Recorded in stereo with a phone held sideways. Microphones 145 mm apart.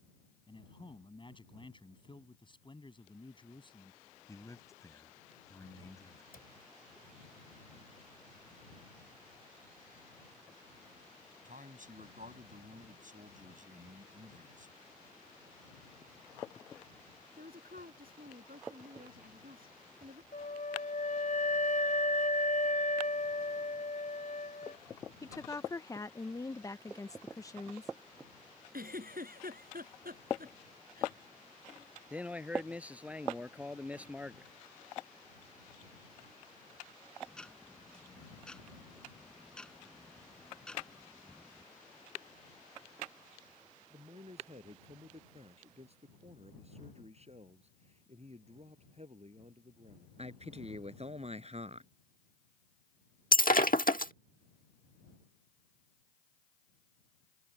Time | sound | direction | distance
0.5 | a man speaking | 35° left (ahead or behind) | ?
4.3 | a man speaking | 20° left (ahead or behind) | ?
6.3 | a cupboard door | 85° left | ?
11.4 | a man speaking | 65° right (ahead or behind) | ?
17.4 | a woman speaking | 85° right | ?
20.3 | a flute | 60° left (ahead or behind) | ?
25.2 | a woman speaking | 25° left (ahead or behind) | ?
28.7 | a giggle | 85° right | ?
32.1 | a man speaking | 10° right (ahead or behind) | ?
37.3 | ticking | 5° left (ahead or behind) | ?
43.9 | a man speaking | 45° right (ahead or behind) | ?
50.2 | a man speaking | 45° right (ahead or behind) | ?
53.3 | breaking glass | 75° left (ahead or behind) | ?